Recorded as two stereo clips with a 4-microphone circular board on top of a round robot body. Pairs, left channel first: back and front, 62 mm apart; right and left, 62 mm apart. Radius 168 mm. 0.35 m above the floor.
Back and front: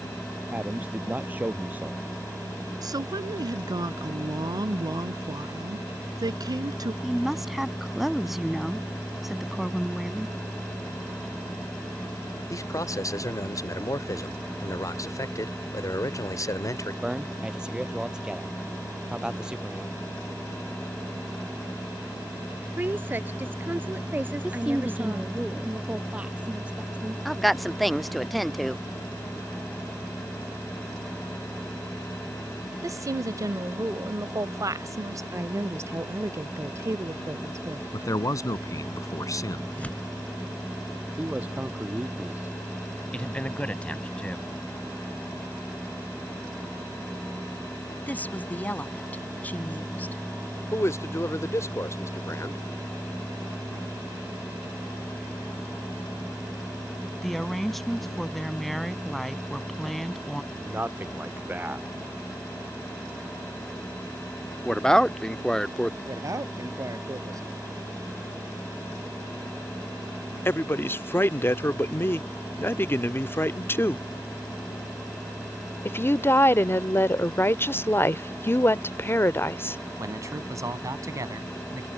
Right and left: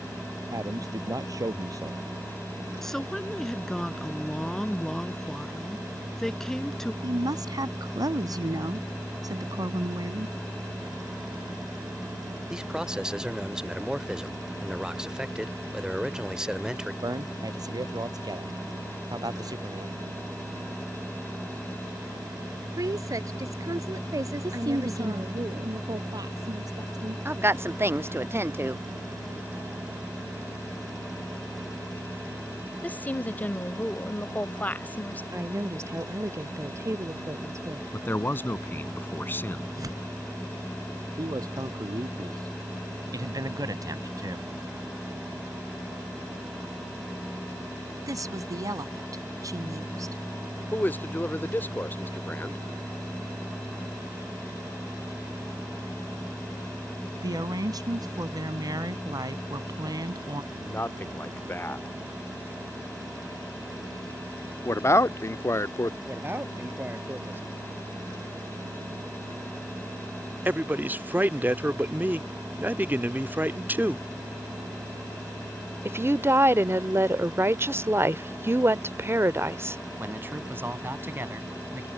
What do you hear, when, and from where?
0.5 s a man speaking: 65° left
2.8 s a woman speaking: 5° right
7.0 s a woman speaking: 85° left
12.5 s a man speaking: 170° left
17.0 s a man speaking: 80° left
22.8 s a woman speaking: 60° left
24.4 s a woman speaking: 70° left
27.2 s a woman speaking: 90° left
32.8 s a woman speaking: 25° right
35.3 s a woman speaking: 45° left
37.9 s a man speaking: 150° right
39.7 s tearing paper: 110° left
41.2 s a man speaking: 65° left
43.1 s a man speaking: 110° left
48.1 s a woman speaking: 115° left
50.7 s a man speaking: 145° right
57.2 s a woman speaking: 95° left
60.5 s a man speaking: 50° right
64.7 s a man speaking: 100° right
66.1 s a man speaking: 35° left
70.5 s a man speaking: 140° left
75.8 s a woman speaking: 135° left
80.0 s a man speaking: 35° left